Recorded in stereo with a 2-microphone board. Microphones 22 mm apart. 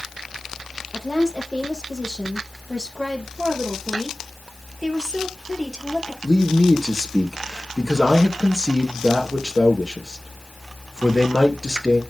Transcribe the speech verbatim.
At last a famous physician prescribed for a little pony. They were so pretty to look at. Leave me to speak, because I have conceived that which thou wishest. For they might disdain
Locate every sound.
0.9 s a woman speaking: 25° right (ahead or behind), 5 m
3.4 s a woman speaking: 20° right (ahead or behind), 3.5 m
6.2 s a man speaking: 20° right (ahead or behind), 3 m